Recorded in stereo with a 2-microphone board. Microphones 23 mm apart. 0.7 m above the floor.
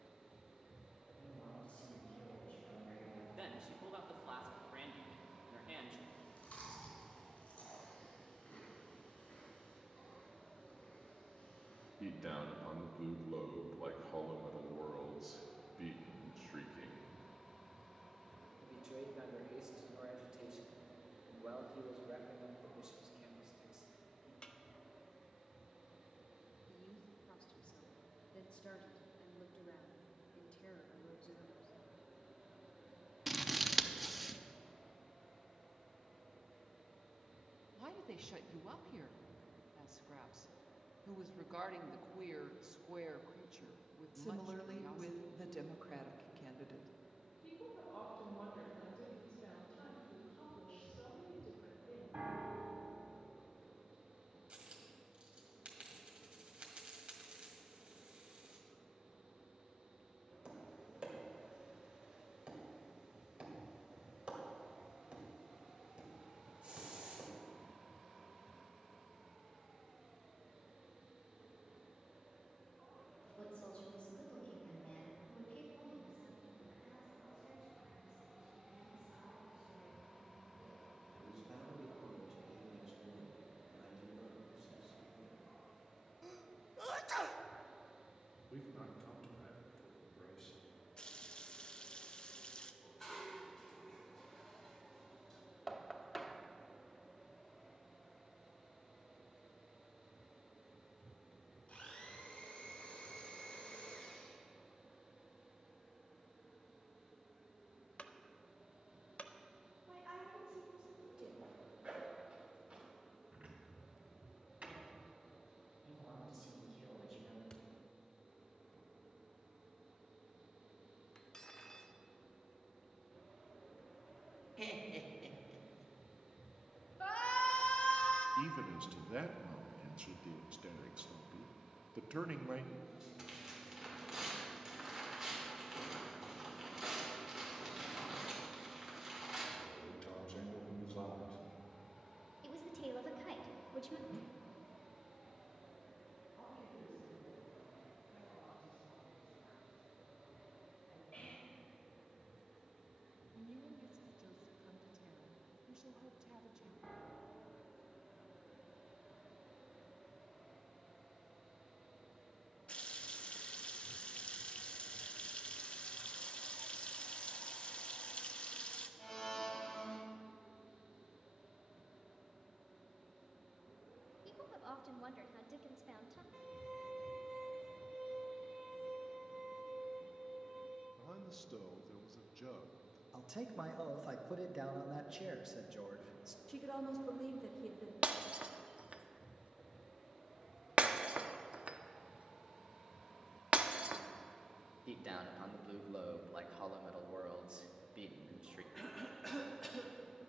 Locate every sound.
1.2 s a man speaking: 60° left (ahead or behind), 3 m
3.4 s a man speaking: 45° right (ahead or behind), 1.5 m
6.1 s chewing: 75° left (ahead or behind), 3 m
12.0 s a man speaking: 15° right (ahead or behind), 0.9 m
18.6 s a man speaking: 40° right (ahead or behind), 1.9 m
24.4 s a snare drum: 45° left (ahead or behind), 0.6 m
26.7 s a woman speaking: 55° left (ahead or behind), 0.9 m
33.3 s scissors: centre (ahead or behind), 0.5 m
37.8 s a woman speaking: 20° right (ahead or behind), 0.5 m
44.1 s a woman speaking: 15° left (ahead or behind), 0.6 m
47.4 s a woman speaking: 40° left (ahead or behind), 2.0 m
52.1 s a piano: 75° right (ahead or behind), 1.5 m
54.5 s a dropped coin: 60° right (ahead or behind), 1.8 m
60.5 s tapping: 50° right (ahead or behind), 1.9 m
66.6 s a hiss: 60° right (ahead or behind), 3 m
73.2 s a woman speaking: 50° left (ahead or behind), 2.5 m
75.7 s a woman speaking: 45° right (ahead or behind), 3 m
81.1 s a man speaking: 25° right (ahead or behind), 4 m
86.2 s a sneeze: centre (ahead or behind), 0.6 m
88.5 s a man speaking: 15° left (ahead or behind), 1.8 m
91.0 s a running tap: 45° left (ahead or behind), 0.5 m
92.8 s dishes clattering: 15° left (ahead or behind), 3.5 m
95.7 s knocking: 5° left (ahead or behind), 0.7 m
101.7 s a blender: 60° left (ahead or behind), 2.5 m
108.0 s a clunk: 55° left (ahead or behind), 0.6 m
109.9 s a woman speaking: 40° right (ahead or behind), 1.9 m
111.4 s a zipper: 55° right (ahead or behind), 2.5 m
113.3 s a cupboard door: 85° right, 2 m
115.8 s a man speaking: 5° right (ahead or behind), 4 m
117.5 s a thud: 30° left (ahead or behind), 1.0 m
121.2 s cutlery clinking: 30° left (ahead or behind), 0.6 m
124.6 s laughter: 10° right (ahead or behind), 1.6 m
127.0 s a shout: 70° left (ahead or behind), 1.4 m
128.4 s a man speaking: 45° right (ahead or behind), 0.7 m
132.9 s tearing paper: 20° right (ahead or behind), 2.5 m
139.5 s a man speaking: 40° left (ahead or behind), 2 m
142.4 s a woman speaking: centre (ahead or behind), 1.2 m
144.1 s a whoosh: 5° left (ahead or behind), 0.6 m
146.4 s a woman speaking: 35° left (ahead or behind), 3.5 m
151.1 s whispering: 50° left (ahead or behind), 2.5 m
153.3 s a woman speaking: 30° right (ahead or behind), 0.8 m
156.8 s a piano: 10° left (ahead or behind), 0.5 m
162.7 s a running tap: 60° left (ahead or behind), 0.6 m
169.0 s a blender: 20° left (ahead or behind), 1.3 m
174.2 s a woman speaking: 10° right (ahead or behind), 0.7 m
176.3 s a violin: 40° right (ahead or behind), 1.8 m
181.0 s a man speaking: 15° left (ahead or behind), 0.5 m
183.1 s a man speaking: 20° right (ahead or behind), 0.7 m
186.5 s a woman speaking: 15° left (ahead or behind), 0.9 m
188.0 s breaking glass: 60° right (ahead or behind), 0.5 m
194.9 s a man speaking: 40° right (ahead or behind), 0.8 m
198.7 s a cough: 10° left (ahead or behind), 0.9 m